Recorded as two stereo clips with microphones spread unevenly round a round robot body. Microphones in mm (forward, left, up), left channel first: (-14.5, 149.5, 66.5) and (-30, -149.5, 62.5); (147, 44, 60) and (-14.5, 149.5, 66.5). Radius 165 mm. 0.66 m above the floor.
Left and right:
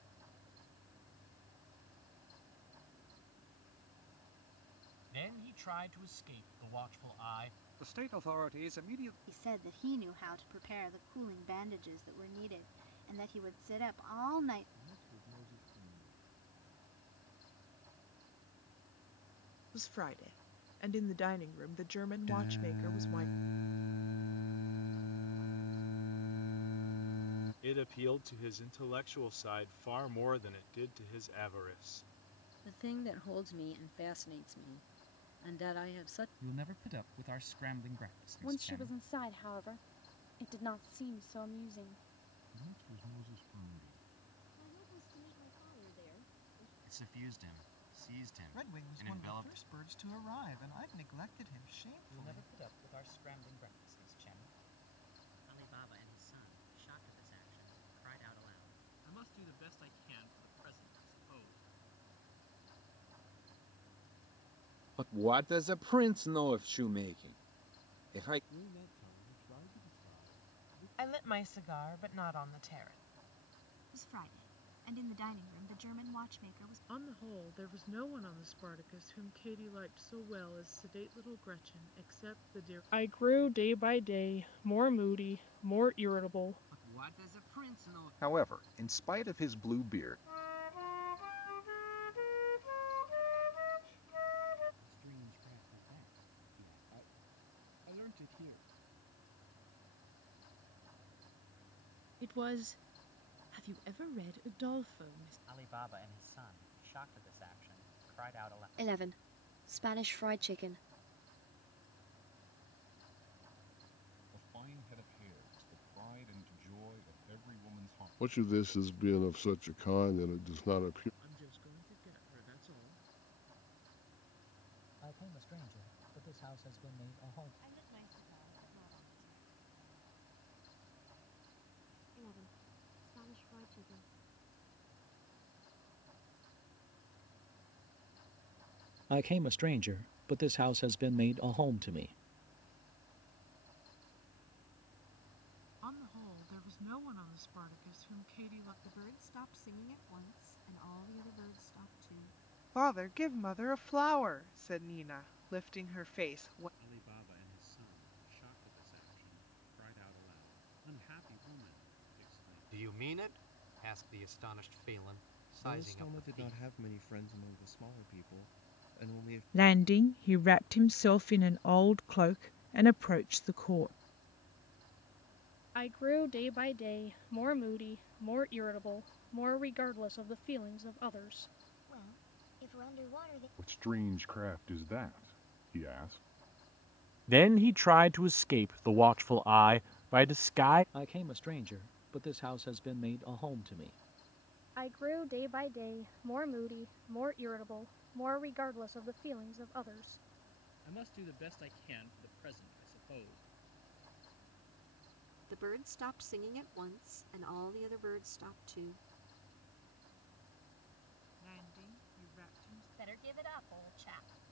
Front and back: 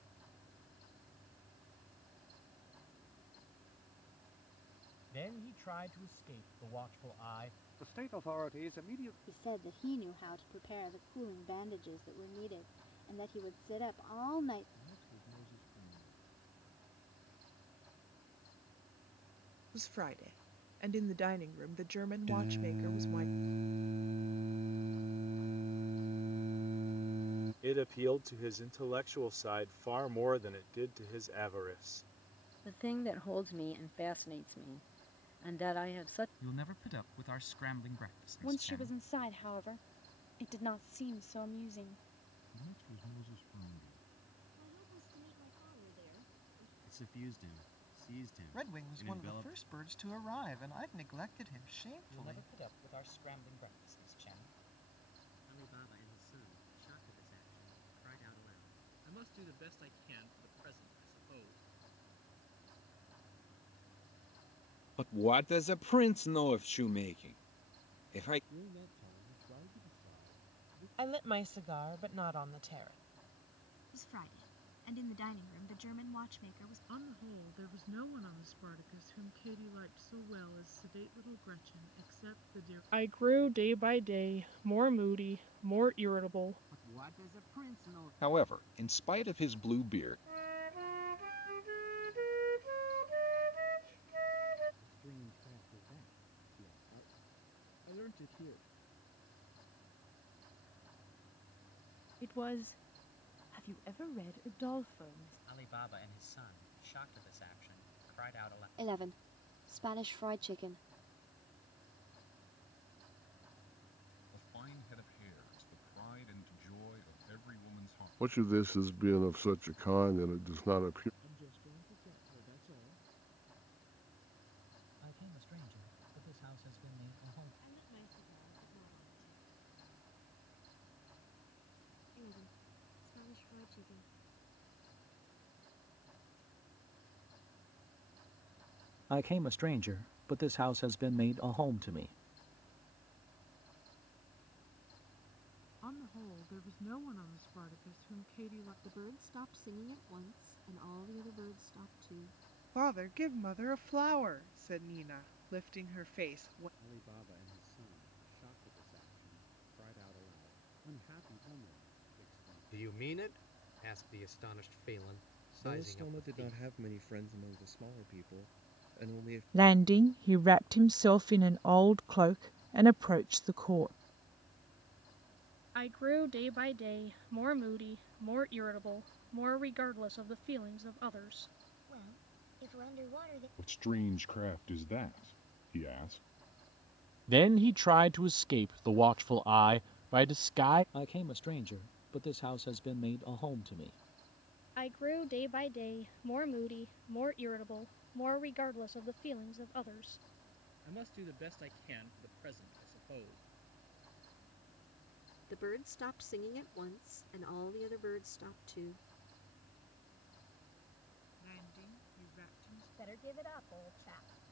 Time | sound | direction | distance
5.1 | a man speaking | 115° right | ?
7.8 | a man speaking | 115° right | ?
9.3 | a woman speaking | 100° right | ?
14.8 | a man speaking | 35° right | ?
19.7 | a woman speaking | 125° left | ?
22.3 | singing | 95° left | ?
27.6 | a man speaking | 75° left | ?
32.6 | a woman speaking | 45° left | ?
36.4 | a man speaking | 30° right | ?
38.4 | a woman speaking | 15° left | ?
42.5 | a man speaking | 50° right | ?
44.6 | a woman speaking | 140° left | ?
46.8 | a man speaking | 95° right | ?
48.5 | a man speaking | 50° left | ?
52.1 | a man speaking | 20° left | ?
55.5 | a man speaking | 90° right | ?
59.0 | a man speaking | 115° left | ?
65.0 | a man speaking | 30° right | ?
68.5 | a man speaking | 125° left | ?
71.0 | a woman speaking | 85° left | ?
73.9 | a woman speaking | 50° right | ?
76.9 | a woman speaking | straight behind | ?
82.9 | a woman speaking | 135° left | ?
86.7 | a man speaking | 135° right | ?
88.2 | a man speaking | 10° left | ?
90.3 | a flute | 110° left | ?
94.8 | a man speaking | 120° right | ?
96.9 | a man speaking | 65° right | ?
102.2 | a woman speaking | 105° right | ?
105.5 | a man speaking | 10° right | ?
108.8 | a woman speaking | 145° right | ?
114.3 | a man speaking | 25° right | ?
118.2 | a man speaking | 80° left | ?
121.2 | a woman speaking | 145° right | ?
125.0 | a man speaking | 165° left | ?
127.6 | a woman speaking | 65° right | ?
132.2 | a woman speaking | straight ahead | ?
139.1 | a man speaking | 140° right | ?
145.8 | a woman speaking | 120° right | ?
148.8 | a woman speaking | 80° left | ?
152.8 | a woman speaking | 175° left | ?
156.8 | a man speaking | 135° right | ?
162.7 | a man speaking | 70° right | ?
165.6 | a man speaking | 115° left | ?
169.5 | a woman speaking | 90° left | ?
175.8 | a woman speaking | 150° left | ?
181.9 | a woman speaking | 130° left | ?
183.6 | a man speaking | 15° right | ?
187.3 | a man speaking | 165° right | ?
190.9 | a man speaking | 10° right | ?
194.8 | a woman speaking | 15° right | ?
200.8 | a man speaking | 130° left | ?
205.5 | a woman speaking | 60° right | ?
211.4 | a woman speaking | 5° right | ?
213.0 | a woman speaking | 115° right | ?